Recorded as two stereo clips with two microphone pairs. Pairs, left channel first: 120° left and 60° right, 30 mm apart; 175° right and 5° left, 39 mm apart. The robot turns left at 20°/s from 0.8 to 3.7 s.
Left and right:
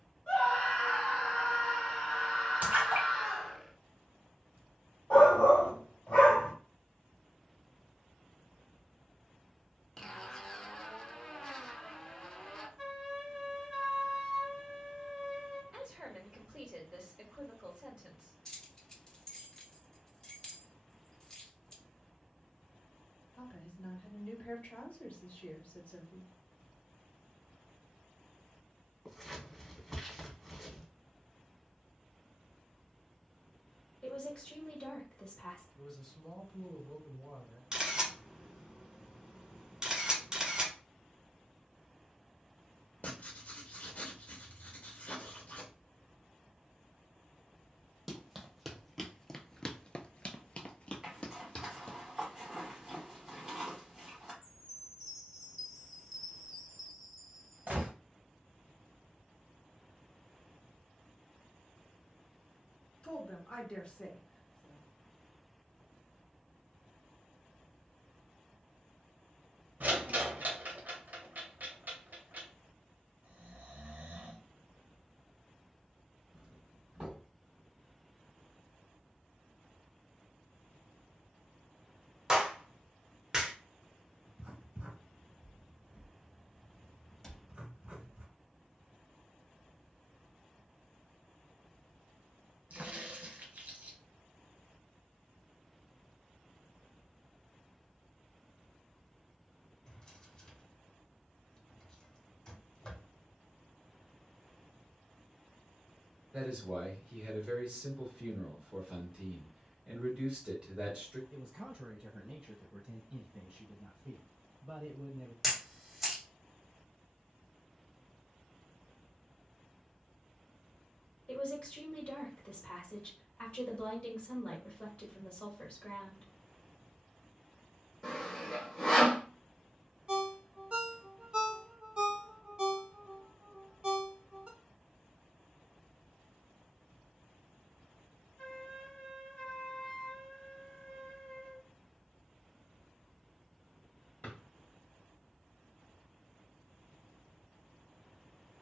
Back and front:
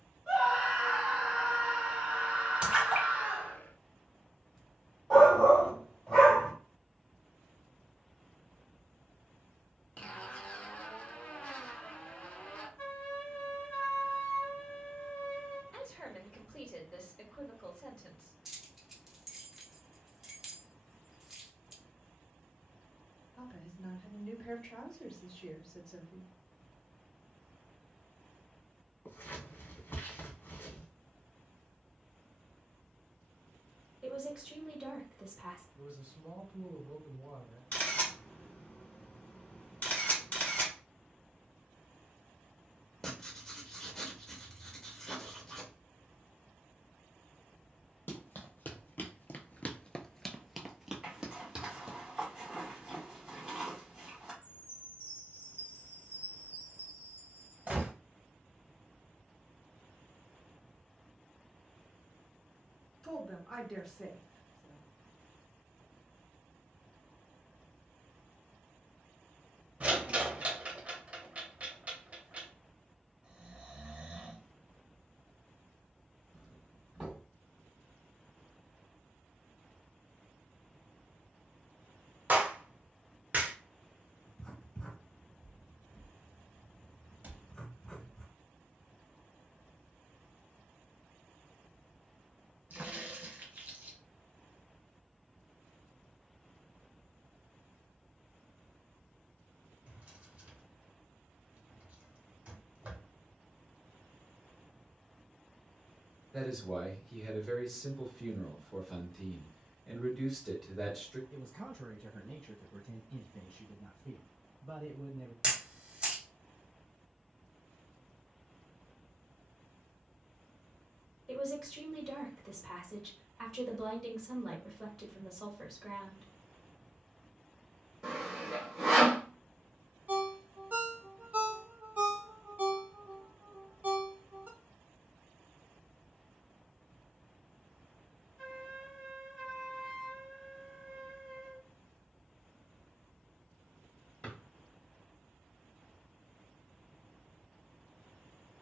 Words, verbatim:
As Herman completed this equivocal sentence, Papa has not had a new pair of trousers this year, said Sophie. It was extremely dark this past. There was a small pool of open water. Told them, I dare say. That is why he had a very simple funeral for Fantine, and reduced it to that strict... It was contrary to her nature to pretend anything she did not feel, but it would never... It was extremely dark, this passage, after the blinding sunlight reflected from the sulphurous ground.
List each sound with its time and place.
0.3 s a scream: 75° left, 1.3 m; by 3.6 s 20° left, 1.3 m
2.6 s a splash: 60° right, 1.2 m; by 4.6 s 80° right, 1.2 m
5.1 s a shout: 115° left, 1.4 m
10.0 s a zipper: 175° left, 0.5 m
12.8 s a flute: 140° right, 1.0 m
15.7 s a woman speaking: 110° right, 1.4 m
18.4 s keys jangling: 80° left, 0.7 m
23.4 s a woman speaking: 110° left, 1.3 m
29.1 s scissors: 155° right, 0.7 m
34.0 s a woman speaking: 70° left, 1.3 m
35.8 s a man speaking: 40° left, 1.6 m
37.7 s a camera shutter: 125° right, 1.3 m
43.0 s writing: 110° left, 0.7 m
48.1 s running footsteps: 145° right, 1.0 m; by 52.0 s 70° left, 1.2 m
51.0 s a zipper: 35° right, 1.1 m
54.4 s a chime: 150° right, 1.0 m
57.7 s a gunshot: 40° right, 1.0 m
63.0 s a woman speaking: 110° left, 0.9 m
69.8 s a rattle: 50° right, 0.7 m
73.2 s snoring: 60° right, 0.7 m
76.3 s a doorbell: 80° right, 1.9 m
82.3 s a clap: straight ahead, 0.7 m
84.3 s writing: 100° right, 1.2 m
87.2 s a cupboard door: 45° left, 0.5 m
92.7 s a crack: 35° right, 1.0 m
99.9 s a drawer: 60° left, 1.2 m
106.3 s a man speaking: 95° right, 1.7 m
111.3 s a man speaking: 95° right, 1.9 m
115.4 s a camera shutter: 5° left, 0.9 m
121.3 s a woman speaking: 100° left, 1.3 m
128.0 s sawing: 60° left, 1.4 m
130.1 s a ringtone: 15° right, 0.6 m
138.4 s a flute: 100° left, 1.2 m
144.2 s a drawer: 130° left, 1.1 m